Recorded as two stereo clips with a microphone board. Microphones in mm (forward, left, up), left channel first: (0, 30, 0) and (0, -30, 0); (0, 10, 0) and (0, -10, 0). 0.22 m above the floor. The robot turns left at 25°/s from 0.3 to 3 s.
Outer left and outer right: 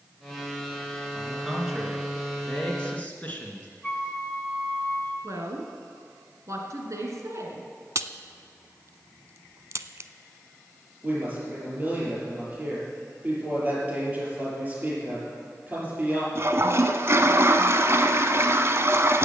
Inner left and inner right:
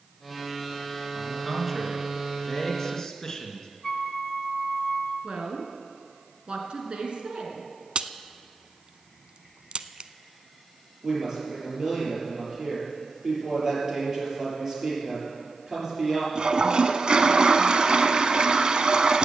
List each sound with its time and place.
1.1 s a man speaking: 155° right, 2.5 m; by 3.7 s 155° left, 2.5 m
3.8 s a flute: 15° left (ahead or behind), 1.9 m
5.2 s a woman speaking: 60° right (ahead or behind), 2.5 m
8.0 s a crack: 55° right (ahead or behind), 0.5 m
11.0 s a woman speaking: 30° right (ahead or behind), 6 m
16.4 s a toilet flushing: 45° right (ahead or behind), 0.7 m